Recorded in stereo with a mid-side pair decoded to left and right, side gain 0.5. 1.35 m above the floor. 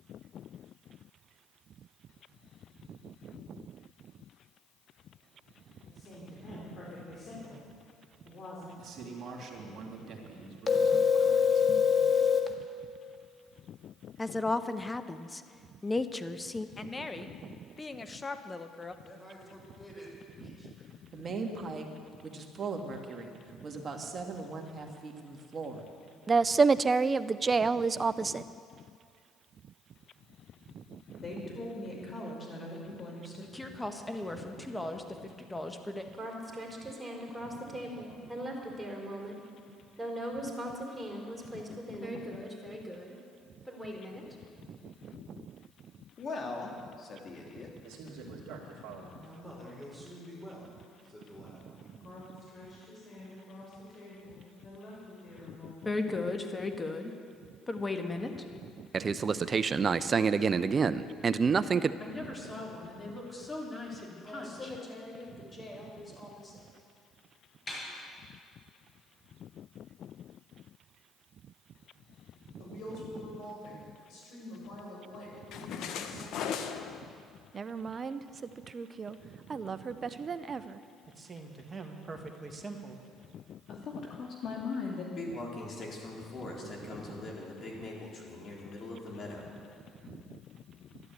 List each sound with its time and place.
5.8 s a man speaking: 45° left, 4.5 m
8.8 s a man speaking: 50° right, 3 m
10.7 s a phone ringing: 25° left, 1.6 m
14.2 s a woman speaking: 15° left, 0.8 m
16.8 s a woman speaking: 20° left, 1.2 m
19.0 s a man speaking: 5° left, 5.5 m
21.1 s a woman speaking: 40° right, 1.8 m
26.3 s a woman speaking: 30° right, 0.5 m
31.2 s a woman speaking: 30° left, 5.5 m
33.5 s a woman speaking: 5° left, 1.6 m
36.1 s a woman speaking: 15° right, 4 m
42.0 s a woman speaking: straight ahead, 4 m
46.2 s a man speaking: 40° left, 3 m
47.8 s a man speaking: 70° right, 2.5 m
49.2 s a man speaking: 15° left, 5 m
52.0 s a woman speaking: 40° left, 7 m
55.9 s a woman speaking: 15° left, 1.6 m
58.9 s a man speaking: 40° right, 0.6 m
62.0 s a woman speaking: 20° left, 4 m
64.2 s a woman speaking: 20° left, 5 m
67.7 s a snare drum: 20° left, 7.5 m
72.6 s a woman speaking: 65° left, 7 m
75.5 s a splash: 70° left, 1.1 m
77.5 s a woman speaking: 40° right, 0.8 m
81.1 s a man speaking: 30° right, 2.0 m
83.7 s a woman speaking: 50° left, 2.5 m
85.2 s a man speaking: 45° left, 4 m